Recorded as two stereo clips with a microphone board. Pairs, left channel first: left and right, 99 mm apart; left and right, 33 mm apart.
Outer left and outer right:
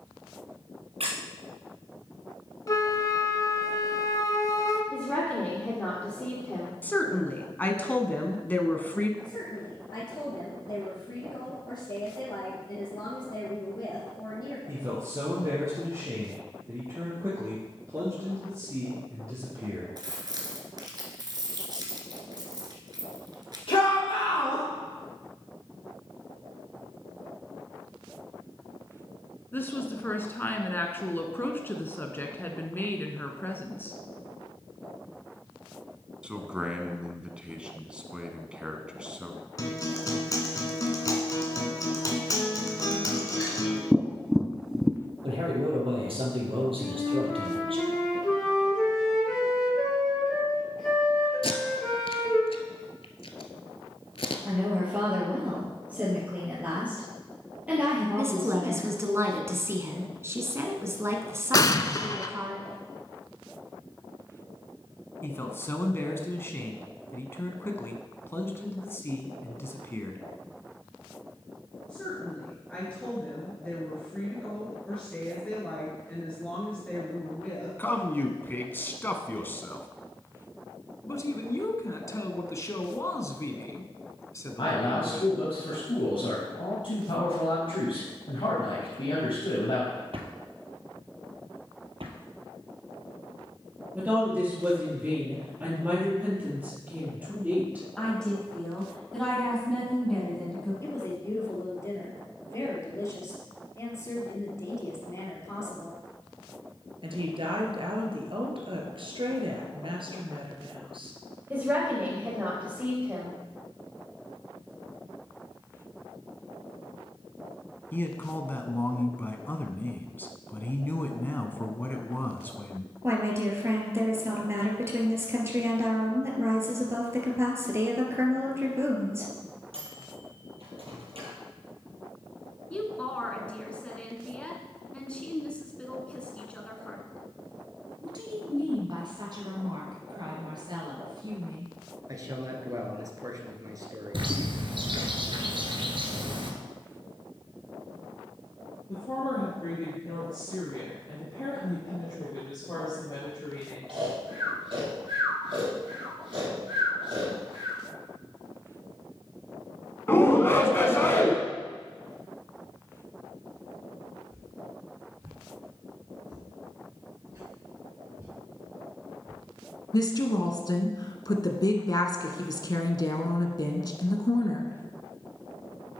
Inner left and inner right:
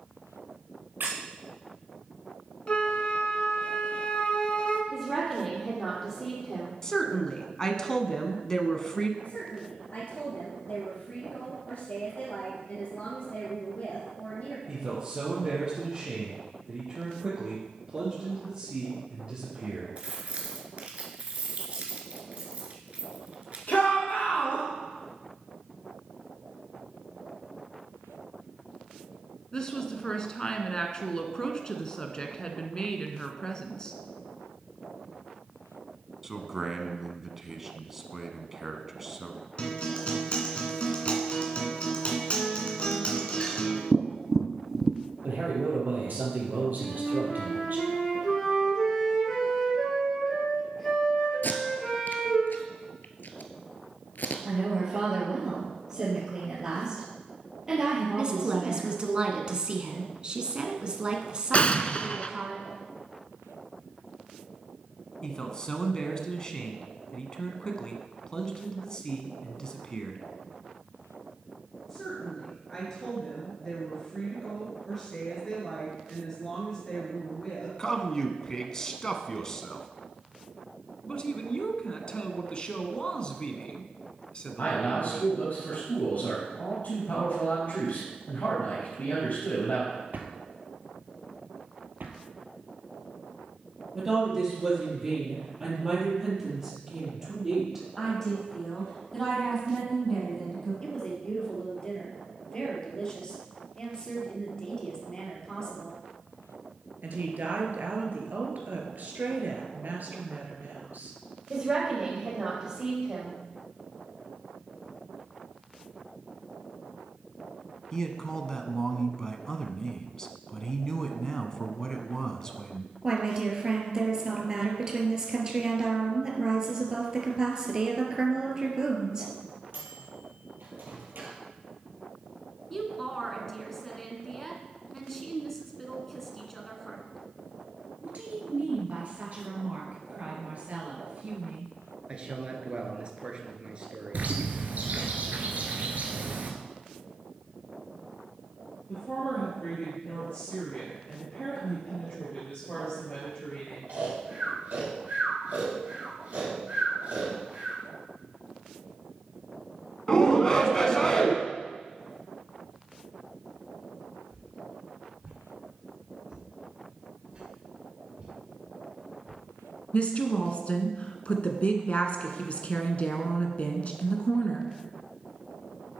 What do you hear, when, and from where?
1.0 s a squeak: 80° right, 1.9 m
2.7 s a flute: 35° left (ahead or behind), 1.0 m
4.9 s a woman speaking: 10° left (ahead or behind), 3.5 m
6.8 s a woman speaking: 20° left (ahead or behind), 1.2 m
9.2 s a woman speaking: 45° left (ahead or behind), 5 m
14.7 s a man speaking: 35° right (ahead or behind), 3 m
20.0 s keys jangling: 45° right (ahead or behind), 1.7 m
23.7 s a shout: 75° left (ahead or behind), 5.5 m
29.5 s a woman speaking: 20° left (ahead or behind), 1.3 m
36.2 s a man speaking: 10° right (ahead or behind), 1.0 m
39.6 s a guitar: 35° left (ahead or behind), 1.7 m
43.9 s tapping: 5° right (ahead or behind), 0.5 m
45.2 s a man speaking: 65° right (ahead or behind), 4 m
46.8 s a flute: 5° left (ahead or behind), 3 m
51.4 s tape being pulled: 70° left (ahead or behind), 1.0 m
54.5 s a woman speaking: 15° right (ahead or behind), 3 m
58.2 s a woman speaking: 25° right (ahead or behind), 1.5 m
61.5 s an explosion: 40° left (ahead or behind), 0.6 m
65.2 s a man speaking: 25° left (ahead or behind), 1.2 m
71.9 s a woman speaking: 10° left (ahead or behind), 3 m
77.8 s a man speaking: 20° left (ahead or behind), 1.1 m
81.0 s a man speaking: 30° left (ahead or behind), 1.1 m
84.6 s a man speaking: 60° left (ahead or behind), 4.5 m
90.1 s a drawer: 65° right (ahead or behind), 1.4 m
93.9 s a woman speaking: 15° right (ahead or behind), 4 m
98.0 s a woman speaking: 5° left (ahead or behind), 5 m
100.8 s a woman speaking: 30° left (ahead or behind), 3.5 m
107.0 s a woman speaking: 60° right (ahead or behind), 2.5 m
111.5 s a woman speaking: 20° right (ahead or behind), 5 m
117.9 s a man speaking: 20° left (ahead or behind), 1.0 m
123.0 s a woman speaking: 25° right (ahead or behind), 2.5 m
129.7 s a microwave: 75° right (ahead or behind), 3 m
132.7 s a woman speaking: 10° left (ahead or behind), 1.8 m
138.0 s a woman speaking: 45° right (ahead or behind), 3.5 m
142.1 s a man speaking: 40° right (ahead or behind), 2 m
144.1 s a bird: 60° right (ahead or behind), 1.5 m
148.9 s a woman speaking: 45° left (ahead or behind), 3 m
153.9 s snoring: 60° right (ahead or behind), 4.5 m
160.1 s a shout: 25° left (ahead or behind), 1.5 m
164.3 s a whoosh: 35° right (ahead or behind), 5.5 m
169.9 s a woman speaking: 45° left (ahead or behind), 1.4 m